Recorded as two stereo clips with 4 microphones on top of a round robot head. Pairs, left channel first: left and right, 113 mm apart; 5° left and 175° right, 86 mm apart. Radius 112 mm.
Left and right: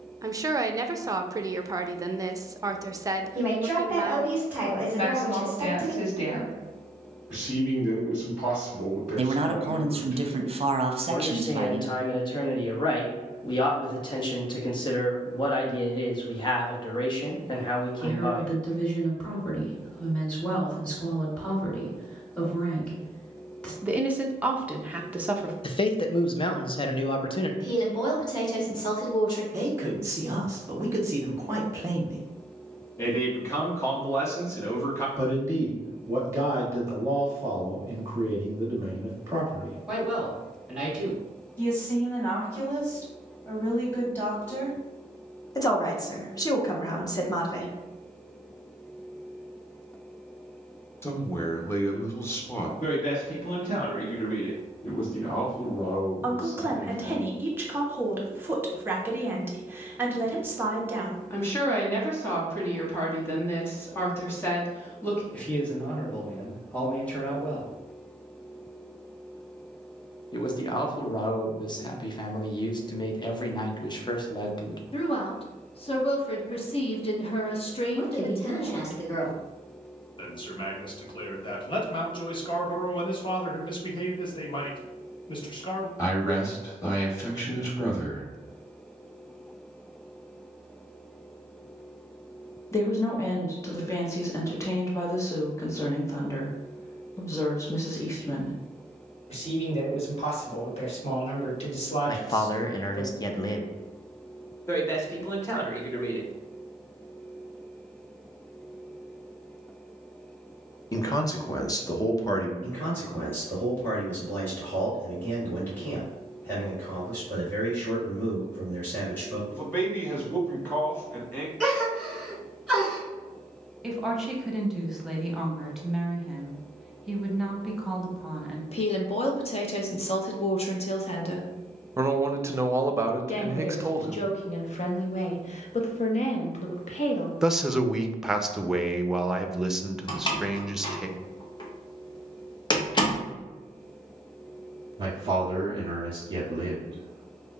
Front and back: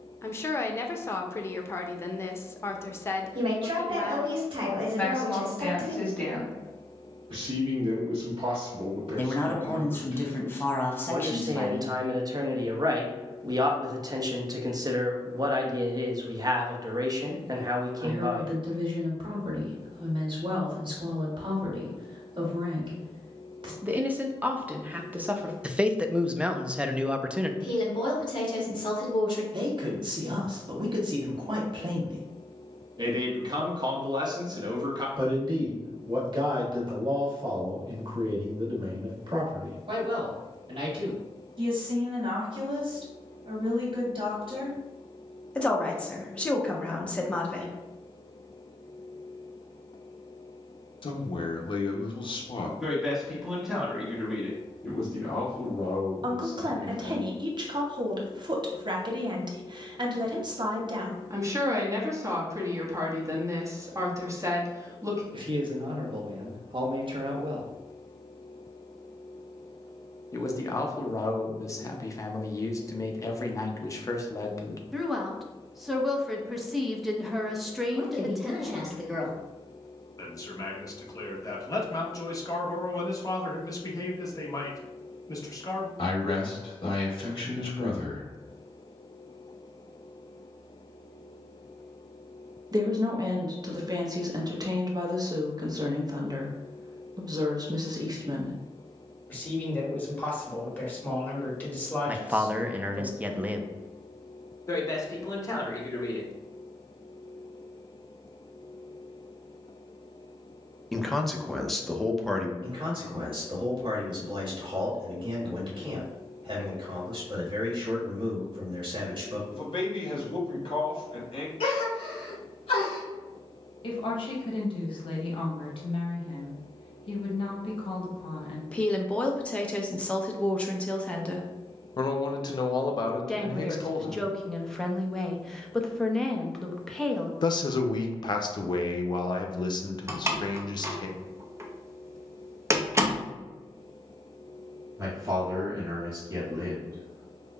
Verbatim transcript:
I'm sure I never saw a prettier party than this, Arthur said, You may drop looking that round. odious title as it belongs Maximum just up to stance is me. down. They were not opponents from different far-off sections Understand fighting. time and eternity are right, we ought with attention to consider what idea it is we have of duration and how we came by Higher the it. division of property, of men's wealth and squalid poverty, of rank. The innocent often have to suffer. The faith that moves mountains had a new opportunity. Peeling boiled potatoes in salted water. They couldn't see us, but we could see them quite plainly. May they become convalescents and overcome. But indeed, what guide did the law follow in creating the domain of property? Quite well, and I too. He has seen an oculist? A really good doctor? It's all right, sir. She will come round, said Matvey. Somewhere lay a little spot. Very best people in town are eager to read it. It was the Alvarado. Uncle Clem and Henny each caught hold of a foot of Raggedy Andy and let him slide down. I'm sure I never saw a prettier party than this, Arthur said, look. If he is an honorable man, all may turn out well. It was the Alvarado this happy family used to make every night which first led to it. Throughout, Sir Wilfrid perceived in her a strange attention. Asked the girl. Then Sir Magnus declared that let Mountjoy Scarborough and his father have misbehaved as they might. Mister Scarborough. I rest thy affectionate brother. There was no end to the fancies entertained by the Sioux concerning thunder, observes Missus Eastman. Perceiving that it was impossible with their small number to dislodge My us. father and Ernest yet live. Very best people in town are eager to read it. In consequence, the whole party In consequence, the whole party was obliged to halt and again go into camp, having accomplished but a very short remove from their savage foe. If a baby has whooping cough and anger. If Archie could induce Lady Ongar to marry him, he would not be called upon and peel and boil potatoes in salted water until tender. Ronald wanted to know all about it, and Hicks told him. Joking in a friendly way, but Fernand looked pale. Thus has a week passed away while I have listened to the strangest tale. My father and Ernest yet lived.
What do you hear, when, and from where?
0.2 s a woman speaking: 45° right, 0.5 m
3.4 s a woman speaking: 165° right, 1.4 m
4.9 s a woman speaking: 75° left, 1.9 m
7.3 s a man speaking: 175° right, 1.2 m
9.2 s a man speaking: 60° right, 0.6 m
11.1 s a man speaking: 140° left, 0.8 m
18.0 s a woman speaking: 170° left, 1.7 m
23.8 s a woman speaking: 145° right, 0.5 m
25.6 s a man speaking: 110° left, 0.5 m
27.6 s a woman speaking: 35° left, 1.5 m
29.5 s a man speaking: 155° right, 0.7 m
33.0 s a man speaking: 155° left, 1.1 m
35.2 s a man speaking: 155° right, 1.6 m
39.9 s a man speaking: 175° right, 1.6 m
41.6 s a woman speaking: 165° left, 1.8 m
45.5 s a woman speaking: 70° left, 1.0 m
51.0 s a man speaking: 20° left, 0.8 m
52.8 s a man speaking: 90° left, 1.5 m
54.8 s a man speaking: 60° left, 1.5 m
56.2 s a woman speaking: 160° right, 0.8 m
61.3 s a woman speaking: 150° left, 1.1 m
65.3 s a man speaking: 170° left, 1.0 m
70.3 s a man speaking: 45° left, 0.7 m
74.9 s a woman speaking: 95° left, 0.8 m
78.0 s a woman speaking: 90° left, 1.0 m
80.2 s a man speaking: 45° left, 1.1 m
86.0 s a man speaking: 25° left, 1.9 m
92.7 s a woman speaking: 150° left, 0.9 m
99.3 s a man speaking: 70° left, 1.7 m
102.1 s a man speaking: 120° left, 0.6 m
104.7 s a man speaking: 30° left, 1.2 m
110.9 s a man speaking: 90° left, 0.7 m
112.6 s a man speaking: 165° left, 1.6 m
119.5 s a man speaking: 15° left, 1.6 m
121.6 s a gasp: 5° left, 1.3 m
123.8 s a woman speaking: 5° right, 0.9 m
128.7 s a woman speaking: 75° left, 0.8 m
132.0 s a man speaking: 25° right, 0.6 m
133.3 s a woman speaking: 85° left, 0.8 m
137.4 s a man speaking: 5° right, 0.6 m
140.1 s a door slam: 130° left, 0.8 m
145.0 s a man speaking: 125° right, 1.5 m